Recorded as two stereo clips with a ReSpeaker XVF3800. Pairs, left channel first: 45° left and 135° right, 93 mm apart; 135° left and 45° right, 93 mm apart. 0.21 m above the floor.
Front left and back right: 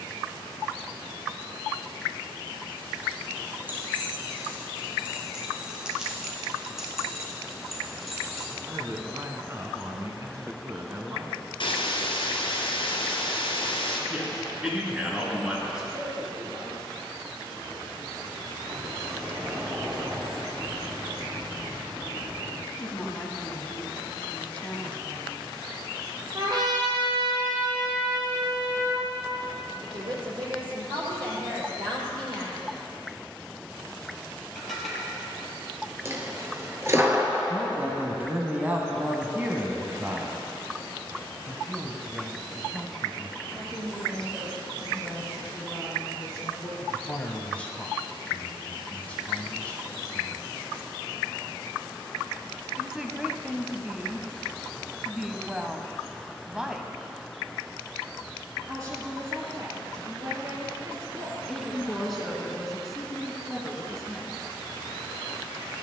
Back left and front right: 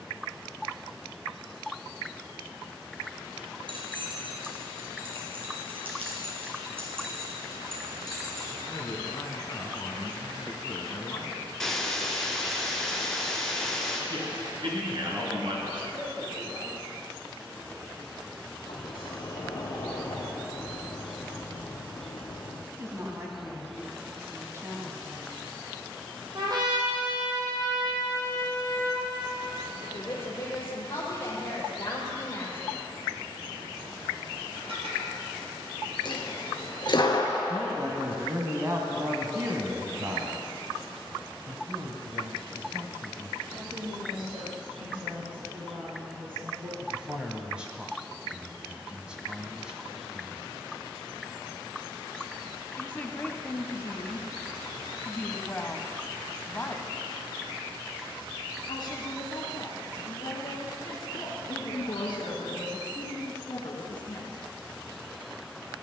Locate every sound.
3.7 s keys jangling: 65° right, 2.5 m; by 8.5 s 45° right, 4.5 m
8.6 s a man speaking: straight behind, 1.7 m
11.6 s a hiss: 45° left, 2 m
14.1 s a man speaking: 55° right, 3.5 m
15.9 s a man speaking: 95° right, 5 m
18.7 s a sliding door: 165° left, 4 m
22.7 s a woman speaking: 20° right, 1.6 m
26.4 s a trumpet: 90° right, 3 m
29.8 s a woman speaking: 165° right, 5.5 m
34.5 s dishes clattering: 45° right, 3 m
36.0 s a dropped coin: 165° left, 1.9 m
37.5 s a man speaking: 80° right, 1.3 m
41.4 s a man speaking: 50° right, 1.3 m
43.4 s a woman speaking: 35° right, 3.5 m
46.8 s a man speaking: 10° left, 1.0 m
52.8 s a woman speaking: 160° left, 1.0 m
58.7 s a woman speaking: 175° left, 3.5 m
61.5 s a woman speaking: 135° left, 2 m